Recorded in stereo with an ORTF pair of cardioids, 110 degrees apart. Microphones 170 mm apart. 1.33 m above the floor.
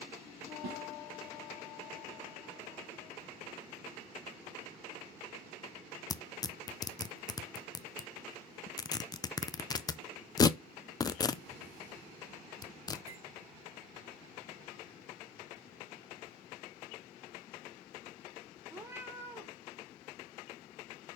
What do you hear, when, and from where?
0.6 s a snare drum: 70° right, 3.5 m
6.1 s tearing paper: 25° left, 0.5 m
13.1 s cutlery clinking: 20° right, 2 m
18.7 s a cat meowing: 15° right, 2 m